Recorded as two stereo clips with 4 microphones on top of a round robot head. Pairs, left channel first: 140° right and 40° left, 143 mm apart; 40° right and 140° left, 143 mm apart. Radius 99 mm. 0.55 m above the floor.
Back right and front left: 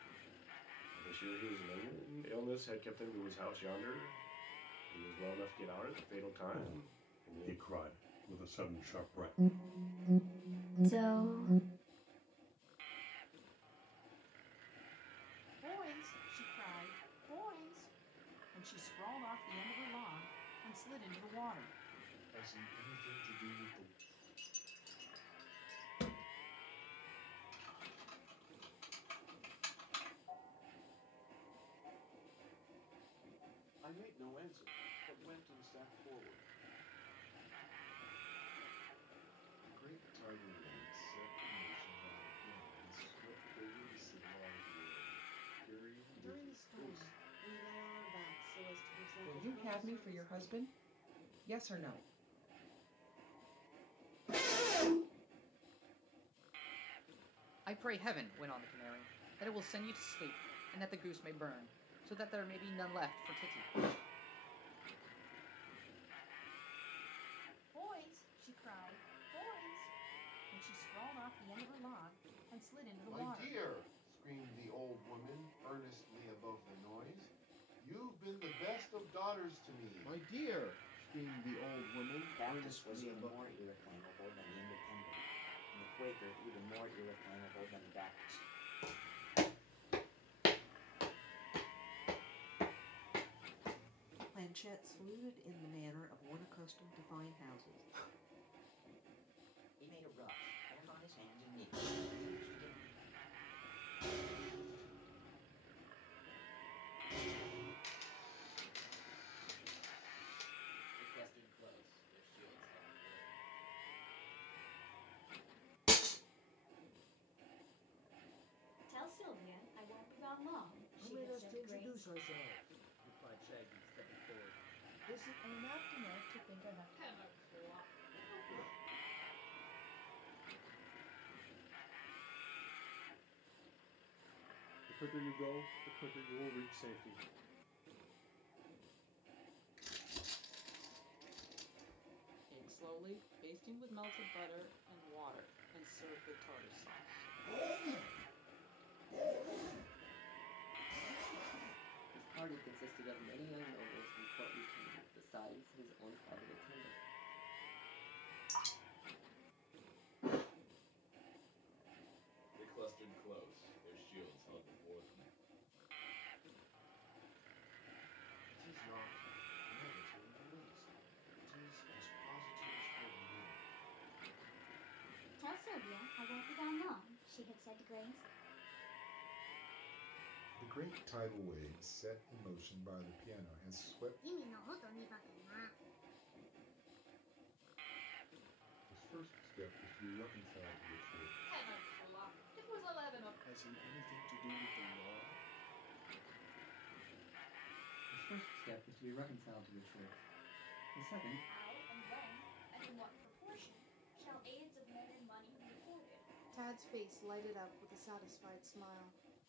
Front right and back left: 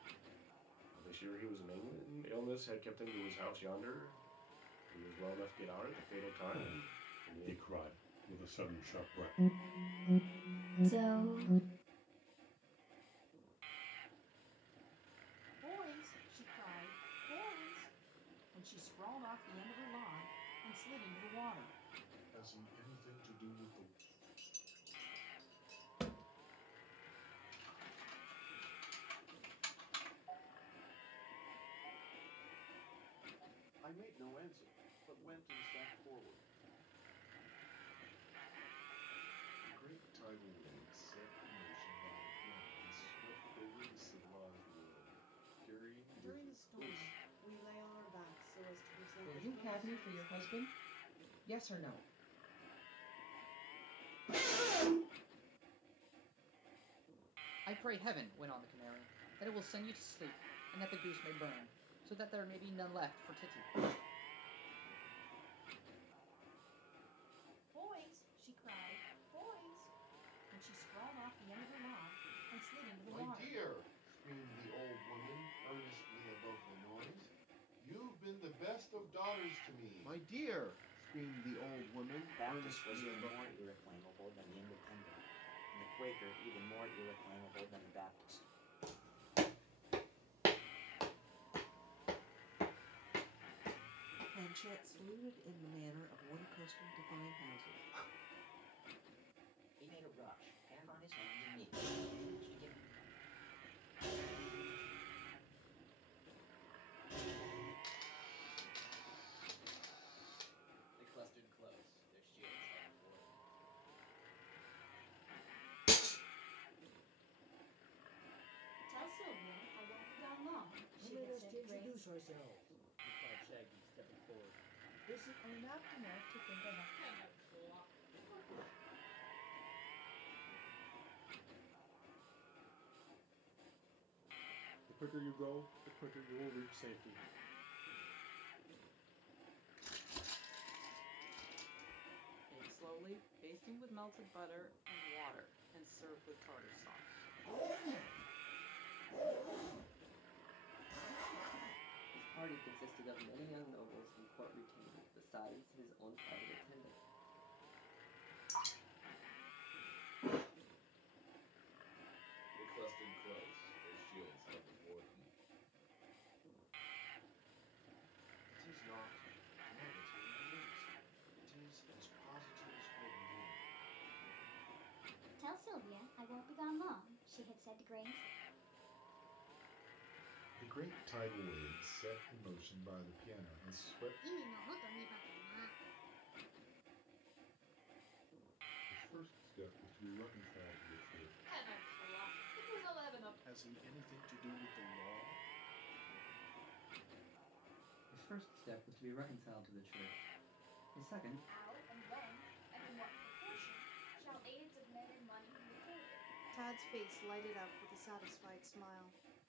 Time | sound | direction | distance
0.9 | a man speaking | 175° left | 1.2 m
6.5 | a man speaking | 70° right | 2.5 m
9.4 | an alarm | 10° left | 0.5 m
10.8 | a woman speaking | 140° left | 1.0 m
15.6 | a woman speaking | 135° left | 1.2 m
22.3 | a man speaking | 90° right | 2 m
24.0 | cutlery clinking | 150° right | 2.5 m
26.0 | a thud | 135° right | 0.6 m
27.5 | typing on a keyboard | 95° right | 3 m
30.3 | a bell | 120° right | 1.7 m
33.8 | a man speaking | 110° right | 3 m
39.6 | a man speaking | 135° right | 2.5 m
46.2 | a woman speaking | 90° right | 1.5 m
49.2 | a woman speaking | 20° right | 1.0 m
54.3 | a scream | 60° right | 3 m
57.7 | a man speaking | 120° left | 0.7 m
63.7 | a thud | 175° right | 1.0 m
67.7 | a woman speaking | 150° left | 1.0 m
73.1 | a man speaking | 75° right | 2.5 m
80.0 | a man speaking | 125° right | 0.8 m
82.3 | a man speaking | 110° right | 3 m
88.8 | footsteps | 175° left | 1.8 m
94.3 | a woman speaking | 145° left | 1.3 m
97.9 | breathing | 55° left | 0.8 m
99.8 | a man speaking | 140° right | 2.5 m
101.7 | a rattle | 75° right | 1.5 m
107.8 | a camera shutter | 100° right | 0.8 m
111.0 | a man speaking | 130° right | 2.5 m
115.9 | breaking glass | 55° right | 1.6 m
118.9 | a woman speaking | 165° right | 1.7 m
121.0 | a man speaking | 160° left | 1.4 m
125.4 | a woman speaking | straight ahead | 0.9 m
127.0 | a woman speaking | 65° right | 2.5 m
128.5 | a thud | 145° right | 2.5 m
134.9 | a man speaking | 170° left | 0.7 m
139.8 | crumpling | 115° right | 3.5 m
142.5 | a woman speaking | 70° left | 0.8 m
147.4 | a zipper | 115° right | 3.5 m
152.1 | a man speaking | 95° right | 1.2 m
158.5 | dripping | 90° right | 1.2 m
160.2 | a thud | 115° right | 3 m
162.6 | a man speaking | 150° right | 2 m
168.5 | a man speaking | 140° right | 3 m
175.4 | a woman speaking | straight behind | 1.1 m
180.6 | a man speaking | 75° left | 1.2 m
184.2 | a woman speaking | 155° left | 0.7 m
188.9 | a man speaking | 60° right | 2.5 m
191.5 | a woman speaking | 90° right | 2.5 m
193.4 | a man speaking | 125° right | 0.9 m
198.1 | a man speaking | 140° right | 1.6 m
201.5 | a woman speaking | 115° right | 3.5 m
206.5 | a woman speaking | 50° left | 0.9 m